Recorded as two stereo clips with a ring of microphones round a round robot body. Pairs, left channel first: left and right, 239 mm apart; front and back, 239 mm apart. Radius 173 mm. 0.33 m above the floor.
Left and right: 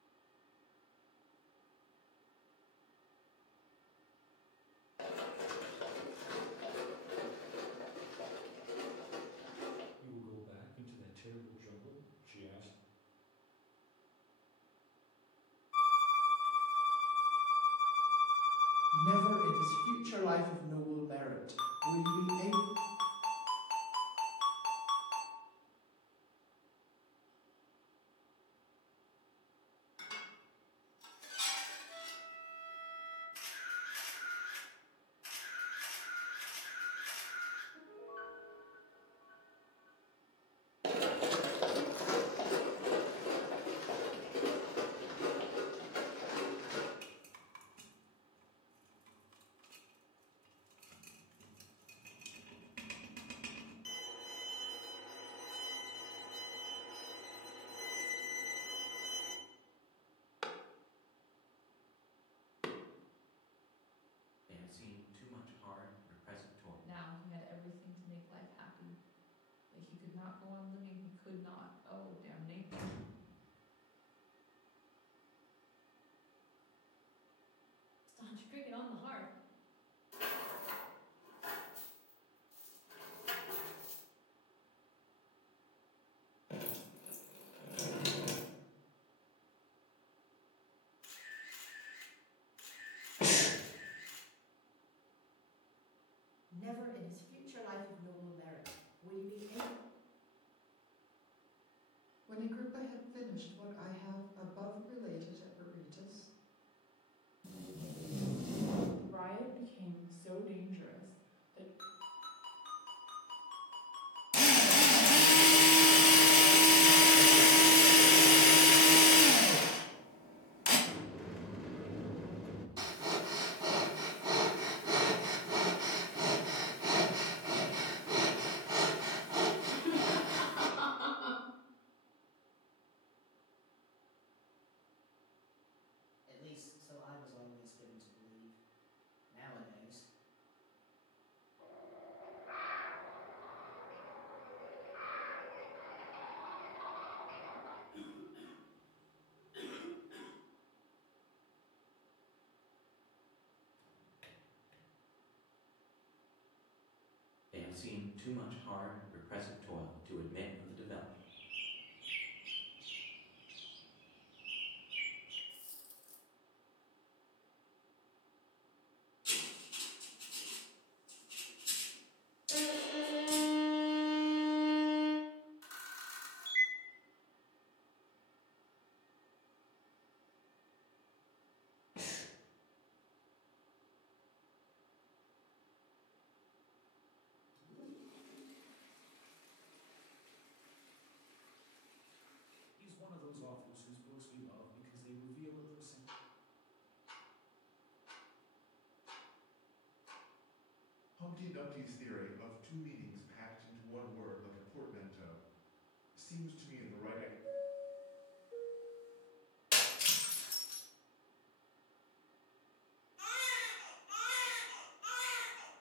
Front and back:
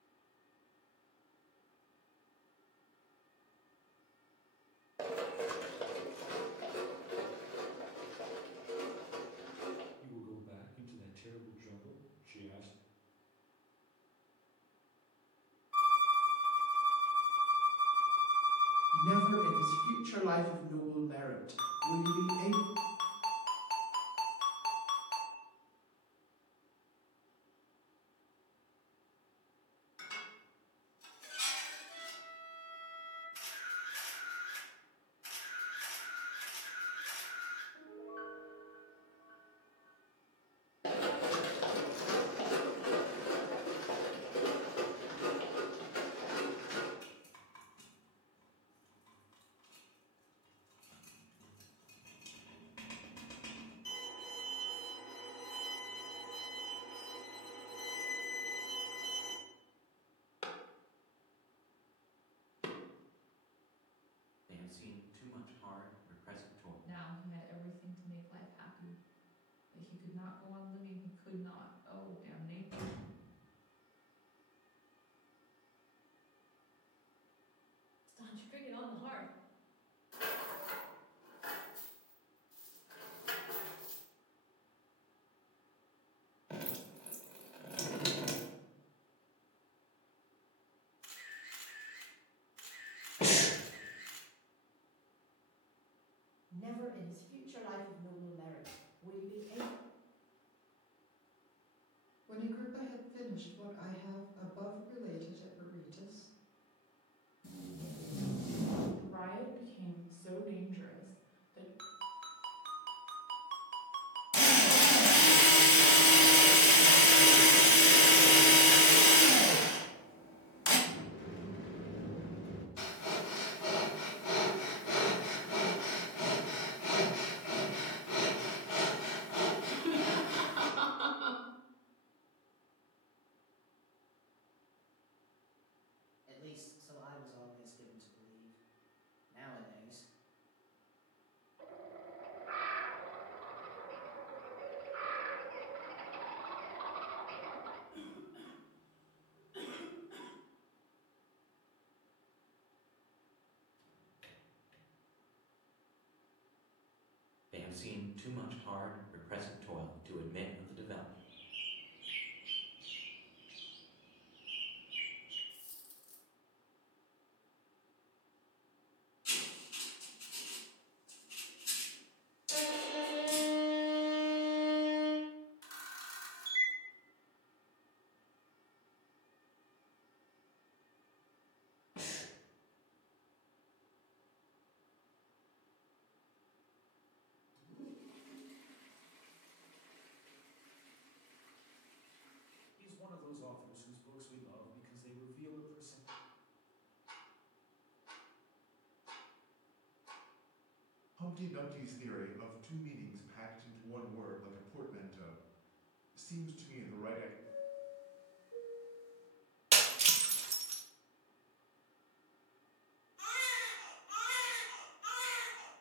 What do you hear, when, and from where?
5.0 s running footsteps: 100° left, 0.9 m; by 9.9 s 30° left, 3.5 m
10.0 s a man speaking: 110° right, 1.2 m
15.7 s a violin: 95° left, 0.8 m
18.9 s a woman speaking: 15° left, 2.0 m
21.6 s a ringtone: 50° left, 1.0 m
30.0 s dishes clattering: 15° left, 1.7 m
31.9 s a flute: 30° right, 1.4 m
33.4 s a camera shutter: 40° left, 2 m
37.7 s a piano: 35° left, 2.0 m
40.8 s running footsteps: 60° right, 0.5 m; by 46.9 s 35° left, 3.5 m
47.0 s a rattle: 65° right, 0.6 m
53.9 s a violin: straight ahead, 1.3 m
60.4 s a clap: straight ahead, 0.6 m
64.5 s a man speaking: 50° left, 1.4 m
66.8 s a woman speaking: 35° right, 1.3 m
72.7 s an explosion: 40° left, 2 m
78.1 s a woman speaking: 40° left, 1.9 m
80.1 s a rattle: 30° left, 1.8 m
86.5 s dripping: 80° left, 1.0 m
91.0 s a camera shutter: 95° left, 1.3 m
93.2 s breathing: 50° left, 0.7 m
96.5 s a woman speaking: 80° right, 1.1 m
98.7 s chopping: 90° right, 0.6 m
102.3 s a woman speaking: 35° right, 1.5 m
107.4 s tape being pulled: 5° right, 1.6 m
109.0 s a woman speaking: 40° left, 1.7 m
111.8 s a ringtone: 140° left, 1.0 m
114.3 s a drill: 40° left, 1.4 m
120.9 s a sliding door: straight ahead, 0.6 m
122.8 s breathing: 15° right, 0.7 m
129.7 s laughter: 155° left, 0.9 m
136.3 s a man speaking: 70° left, 1.3 m
141.6 s a bird: 150° left, 0.7 m
147.9 s a cough: 55° left, 1.7 m
153.8 s a drawer: 10° left, 1.4 m
157.5 s a man speaking: 140° left, 1.1 m
161.1 s a bird: 125° right, 0.7 m
165.5 s a dropped coin: 30° left, 1.0 m
169.2 s writing: 20° left, 1.8 m
172.5 s a violin: 40° left, 2.0 m
175.6 s a camera shutter: 35° left, 1.3 m
182.0 s breathing: 35° left, 0.9 m
187.6 s a toilet flushing: 20° left, 1.9 m
192.8 s a man speaking: 45° left, 2 m
196.1 s ticking: 50° left, 1.2 m
201.2 s a man speaking: 140° left, 1.7 m
207.4 s a chime: 10° left, 1.7 m
209.7 s breaking glass: 125° left, 0.6 m
213.2 s a baby crying: 40° left, 2 m